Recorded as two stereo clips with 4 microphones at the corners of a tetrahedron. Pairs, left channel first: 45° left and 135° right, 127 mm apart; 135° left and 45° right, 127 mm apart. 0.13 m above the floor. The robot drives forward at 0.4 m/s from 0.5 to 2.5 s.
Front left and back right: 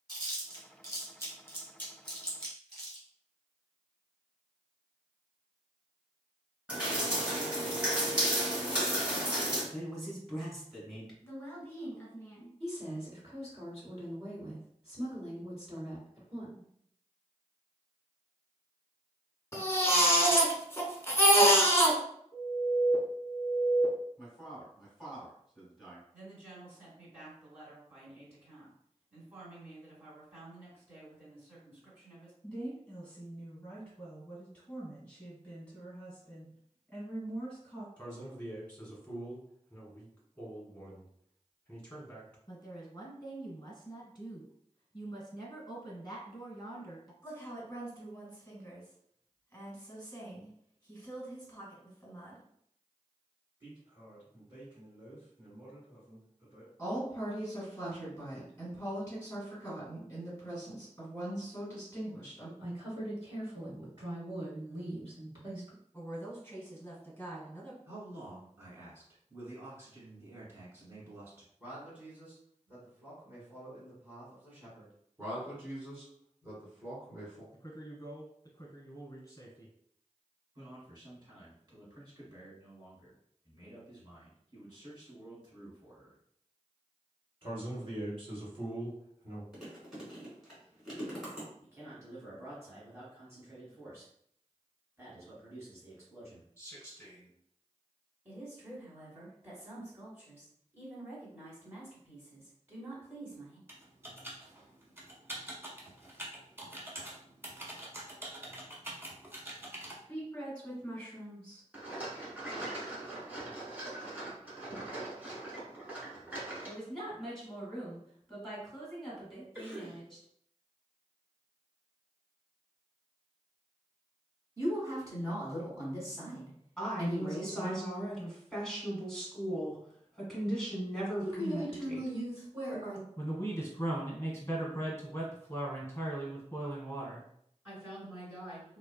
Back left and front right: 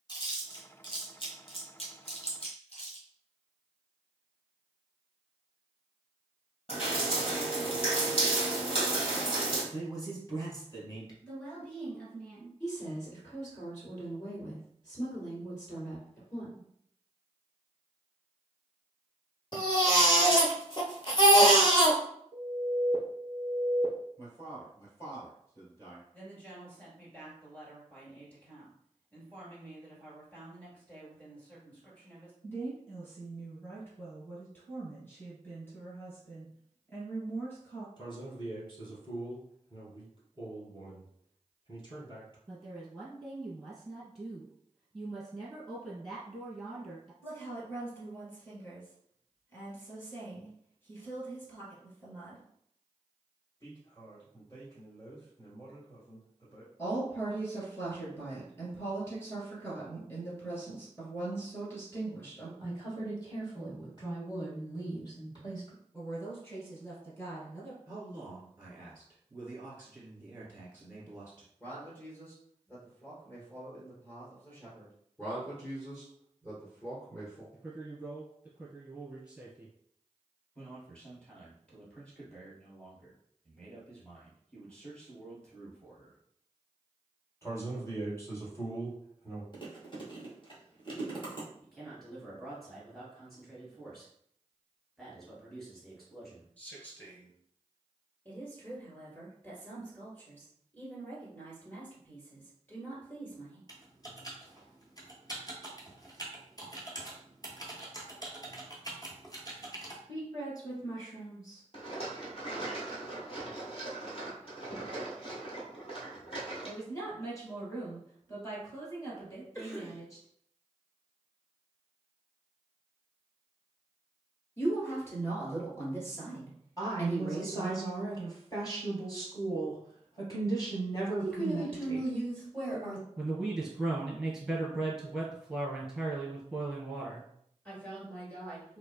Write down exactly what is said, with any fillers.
But it was his breast that made the well-being of man. He says if Coast Guards were done away with, smuggling would start up at once. My father, my father, said the dying. Then the general sent me back the letter by an aide-de-camp, informing me that if I were found the next day within the circumscription of his... Dame Ilse knew right well what a torment she had been to her husband, and remorse caught Tarzan of the Apes as a fool and a weak old woman, and he turned back to... But there is one thing you must not do. You must never open that door yonder. Look how it runs through one's fingers. And so saying, he filled his pocket with the mud. Beat hard and bacon loaf in a moderate oven about... All parties are flattered by it, and politics are forgotten in the presence of one so distinguished. A... I covered it carefully with dry wood and leaves and placed... Or were those traces left to guide another... How long, I asked, will the oxygen in the air tanks enable us to... Grant, O Jesus, that the flock may follow in the path of the shepherd. Grant, O Jesus, that the flock may follow... The quicker you go, the quicker you will reach safety. Went on for some time, till the prince could bear it no longer, and made up his mind he would search the world through for her. Tarzan of the Apes is a fool, and a... You cannot deliver a broadside without concentrated force. That is what produces the explosion. Sixteen. It is true, however, that some sculptures, even recognized masterpieces, do not please my hand. Sweetbreads with mushrooms. There was not much more room, but by closing up a bit, they managed. You will have to gnaw a little on this side. I and he was a sizar at a fashionable school, a condition never for me to take. Youth, where are... When the wheat is grown, it makes better bread to wet the flour entirely with boiling water. I found my guide.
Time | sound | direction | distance
0.1 | chewing | 90° left | 1.2 m
6.7 | dripping | 150° left | 2.0 m
9.7 | a man speaking | 130° left | 1.3 m
11.2 | a woman speaking | 75° left | 1.4 m
12.6 | a woman speaking | 175° right | 2.0 m
19.5 | a baby crying | 105° left | 0.6 m
22.3 | an alarm | 120° left | 1.6 m
24.2 | a man speaking | 150° left | 1.8 m
26.1 | a woman speaking | 170° right | 1.6 m
32.4 | a woman speaking | 110° left | 1.3 m
38.0 | a man speaking | 120° left | 1.4 m
42.5 | a woman speaking | 30° left | 1.3 m
47.2 | a woman speaking | 110° left | 1.5 m
53.6 | a man speaking | 165° left | 1.7 m
56.8 | a woman speaking | 105° left | 1.6 m
62.6 | a woman speaking | straight behind | 1.9 m
65.9 | a woman speaking | 95° left | 1.3 m
67.9 | a man speaking | 100° right | 1.3 m
71.6 | a man speaking | 170° left | 1.4 m
75.2 | a man speaking | 175° left | 1.1 m
77.5 | a man speaking | 20° left | 1.1 m
80.5 | a man speaking | 150° right | 1.4 m
87.4 | a man speaking | 160° right | 1.7 m
89.5 | chewing | 140° left | 1.5 m
91.6 | a man speaking | 135° right | 1.4 m
96.6 | a man speaking | 75° left | 1.3 m
98.2 | a woman speaking | 175° right | 1.4 m
103.7 | typing on a keyboard | 165° left | 0.7 m
110.1 | a woman speaking | 120° left | 1.6 m
111.7 | a rattle | 150° left | 1.1 m
116.6 | a woman speaking | 130° left | 1.5 m
119.5 | a cough | 165° left | 1.2 m
124.6 | a woman speaking | 175° right | 1.3 m
126.8 | a woman speaking | 130° left | 1.2 m
131.2 | a woman speaking | 150° right | 1.9 m
133.2 | a man speaking | 35° left | 1.1 m
137.7 | a woman speaking | 160° right | 1.5 m